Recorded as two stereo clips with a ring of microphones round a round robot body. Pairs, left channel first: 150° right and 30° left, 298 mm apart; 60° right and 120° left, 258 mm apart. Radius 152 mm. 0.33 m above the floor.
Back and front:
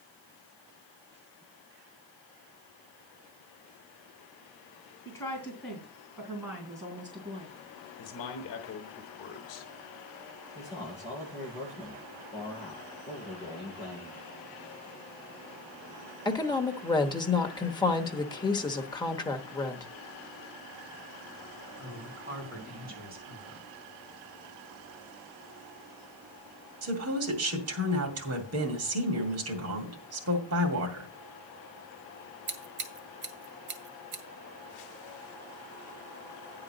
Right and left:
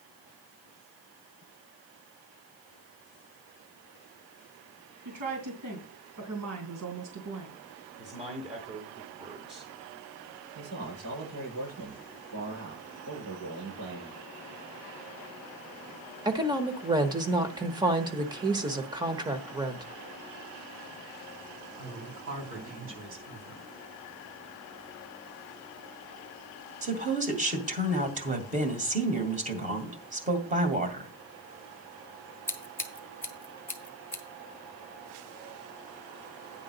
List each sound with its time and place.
5.0 s a woman speaking: 130° left, 3 m; by 7.6 s 100° left, 3 m
8.0 s a man speaking: 175° right, 1.2 m
10.6 s a man speaking: 130° left, 8 m
16.2 s a woman speaking: 160° left, 1.0 m
21.8 s a woman speaking: 90° left, 3 m
26.8 s a woman speaking: 60° left, 2 m
32.5 s scissors: 15° left, 1.5 m